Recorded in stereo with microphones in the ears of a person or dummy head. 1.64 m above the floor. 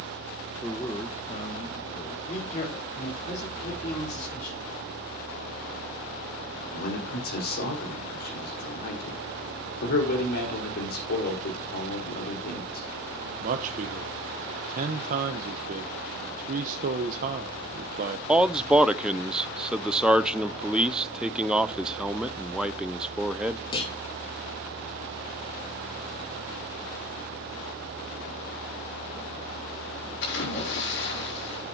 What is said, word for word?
Mhm. Um, Read carefully. And does it put it beyond suspicion? When a princess saw the letter, she was delighted, for her wedding mantle had been spoiled with all the other gifts. Much bigger. Ten times as big. Three stories high, replied Oddsbodikins, said the sergeant of police, taking off his helmet and wiping his forehead.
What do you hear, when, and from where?
0.6 s a man speaking: centre (ahead or behind), 1.2 m; by 2.2 s 40° left (ahead or behind), 2 m
2.3 s a woman speaking: 40° left (ahead or behind), 4 m
6.7 s a man speaking: 55° left (ahead or behind), 4.5 m
13.4 s a man speaking: 45° right (ahead or behind), 1.0 m
18.3 s a man speaking: 5° right (ahead or behind), 0.5 m
23.7 s a clunk: 30° left (ahead or behind), 3 m
30.2 s a splash: 65° left (ahead or behind), 7.5 m